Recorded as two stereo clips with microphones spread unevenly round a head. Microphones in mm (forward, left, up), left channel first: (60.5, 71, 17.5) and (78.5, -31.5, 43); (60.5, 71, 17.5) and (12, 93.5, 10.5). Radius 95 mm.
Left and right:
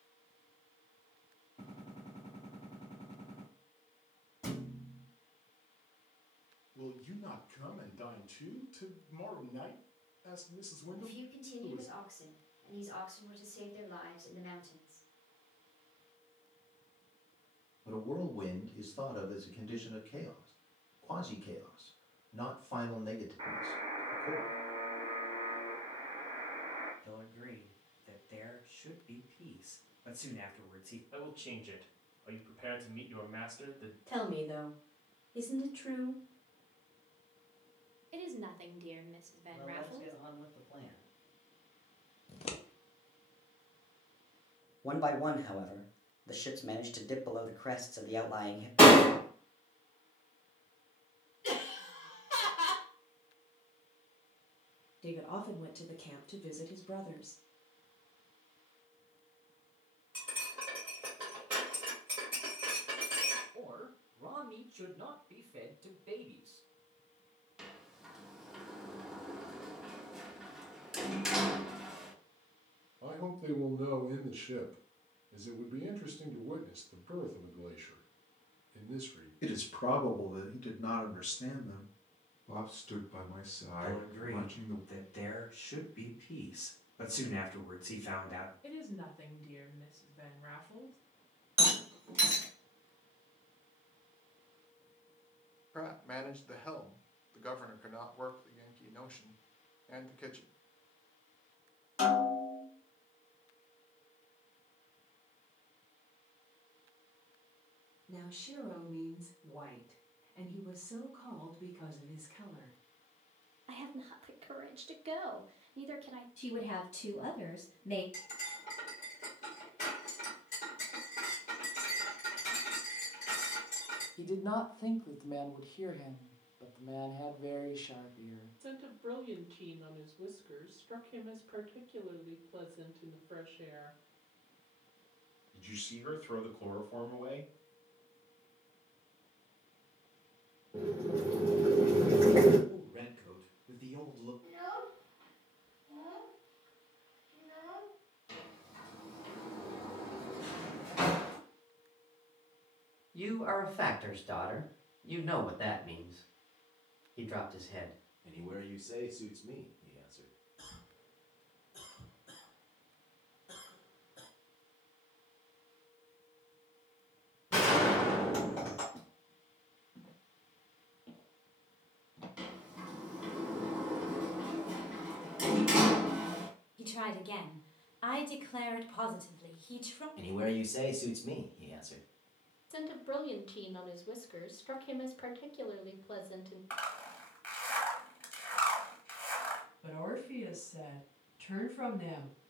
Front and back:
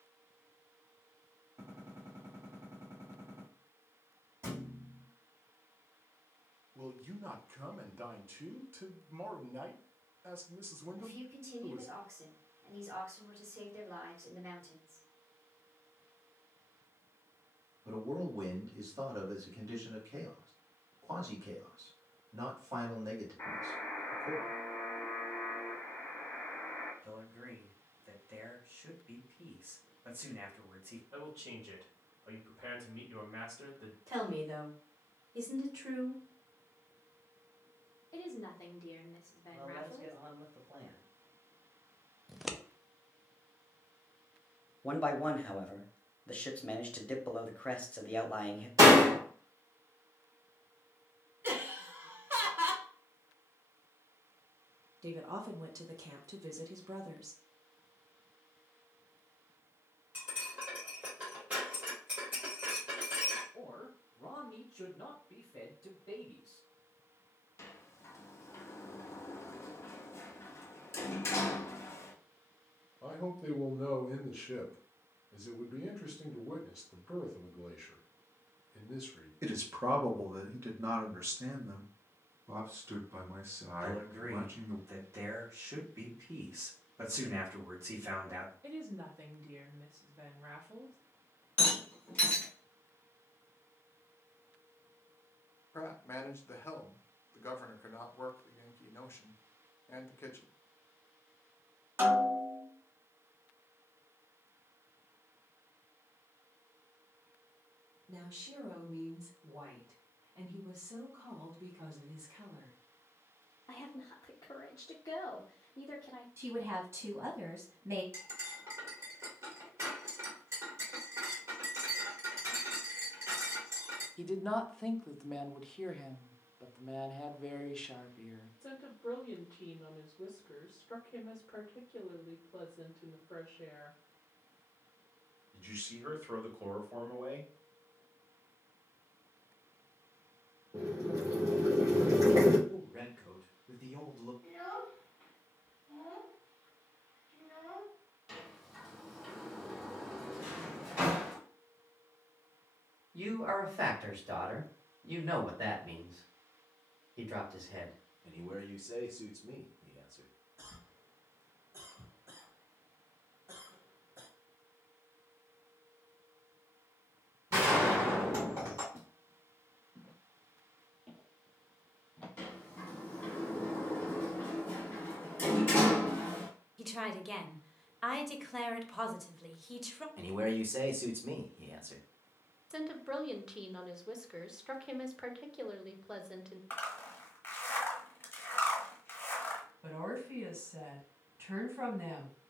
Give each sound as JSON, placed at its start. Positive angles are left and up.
{"t": 1.6, "sound": "a gunshot", "azimuth_deg": 140, "distance_m": 1.4}
{"t": 4.4, "sound": "a thud", "azimuth_deg": 180, "distance_m": 1.7}
{"t": 6.8, "sound": "a man speaking", "azimuth_deg": 110, "distance_m": 0.7}
{"t": 11.0, "sound": "a woman speaking", "azimuth_deg": 120, "distance_m": 1.3}
{"t": 17.9, "sound": "a man speaking", "azimuth_deg": 145, "distance_m": 1.3}
{"t": 23.4, "sound": "a buzzer", "azimuth_deg": -75, "distance_m": 1.1}
{"t": 27.0, "sound": "a man speaking", "azimuth_deg": 110, "distance_m": 1.2}
{"t": 31.1, "sound": "a man speaking", "azimuth_deg": -175, "distance_m": 1.0}
{"t": 34.1, "sound": "a woman speaking", "azimuth_deg": 175, "distance_m": 1.1}
{"t": 38.1, "sound": "a woman speaking", "azimuth_deg": -60, "distance_m": 0.6}
{"t": 39.5, "sound": "a man speaking", "azimuth_deg": 120, "distance_m": 1.5}
{"t": 42.3, "sound": "scissors", "azimuth_deg": 65, "distance_m": 0.5}
{"t": 44.8, "sound": "a man speaking", "azimuth_deg": 45, "distance_m": 1.0}
{"t": 48.8, "sound": "a door slam", "azimuth_deg": -175, "distance_m": 1.0}
{"t": 51.4, "sound": "laughter", "azimuth_deg": 110, "distance_m": 1.0}
{"t": 55.0, "sound": "a woman speaking", "azimuth_deg": 155, "distance_m": 0.6}
{"t": 60.1, "sound": "cutlery clinking", "azimuth_deg": -135, "distance_m": 0.9}
{"t": 63.5, "sound": "a man speaking", "azimuth_deg": -80, "distance_m": 0.8}
{"t": 67.6, "sound": "a sliding door", "azimuth_deg": 10, "distance_m": 0.6}
{"t": 73.0, "sound": "a man speaking", "azimuth_deg": -125, "distance_m": 0.7}
{"t": 79.4, "sound": "a man speaking", "azimuth_deg": 125, "distance_m": 0.8}
{"t": 82.5, "sound": "a man speaking", "azimuth_deg": 115, "distance_m": 1.5}
{"t": 83.8, "sound": "a man speaking", "azimuth_deg": 125, "distance_m": 1.0}
{"t": 88.6, "sound": "a woman speaking", "azimuth_deg": 150, "distance_m": 1.0}
{"t": 91.6, "sound": "a rattle", "azimuth_deg": -50, "distance_m": 1.2}
{"t": 95.7, "sound": "a man speaking", "azimuth_deg": 20, "distance_m": 0.8}
{"t": 102.0, "sound": "a snare drum", "azimuth_deg": 110, "distance_m": 1.4}
{"t": 108.1, "sound": "a woman speaking", "azimuth_deg": 180, "distance_m": 1.0}
{"t": 113.7, "sound": "a woman speaking", "azimuth_deg": -70, "distance_m": 0.6}
{"t": 116.4, "sound": "a woman speaking", "azimuth_deg": 120, "distance_m": 1.6}
{"t": 118.1, "sound": "cutlery clinking", "azimuth_deg": 130, "distance_m": 1.4}
{"t": 124.2, "sound": "a woman speaking", "azimuth_deg": 55, "distance_m": 0.7}
{"t": 128.6, "sound": "a woman speaking", "azimuth_deg": -75, "distance_m": 0.8}
{"t": 135.5, "sound": "a man speaking", "azimuth_deg": 110, "distance_m": 1.2}
{"t": 140.7, "sound": "boiling", "azimuth_deg": -160, "distance_m": 0.6}
{"t": 142.7, "sound": "a man speaking", "azimuth_deg": -120, "distance_m": 0.6}
{"t": 144.4, "sound": "a child speaking", "azimuth_deg": -85, "distance_m": 1.0}
{"t": 148.3, "sound": "a sliding door", "azimuth_deg": 60, "distance_m": 1.2}
{"t": 150.4, "sound": "a drawer", "azimuth_deg": -145, "distance_m": 1.2}
{"t": 153.1, "sound": "a man speaking", "azimuth_deg": 175, "distance_m": 1.3}
{"t": 158.2, "sound": "a man speaking", "azimuth_deg": -175, "distance_m": 0.6}
{"t": 160.6, "sound": "a cough", "azimuth_deg": 125, "distance_m": 1.5}
{"t": 167.5, "sound": "a gunshot", "azimuth_deg": -175, "distance_m": 1.6}
{"t": 168.9, "sound": "footsteps", "azimuth_deg": -165, "distance_m": 1.6}
{"t": 172.4, "sound": "a sliding door", "azimuth_deg": -20, "distance_m": 1.1}
{"t": 176.8, "sound": "a woman speaking", "azimuth_deg": 70, "distance_m": 0.9}
{"t": 180.2, "sound": "a man speaking", "azimuth_deg": 110, "distance_m": 1.0}
{"t": 182.7, "sound": "a woman speaking", "azimuth_deg": 80, "distance_m": 0.9}
{"t": 186.7, "sound": "a zipper", "azimuth_deg": 25, "distance_m": 1.1}
{"t": 189.8, "sound": "a woman speaking", "azimuth_deg": 120, "distance_m": 1.6}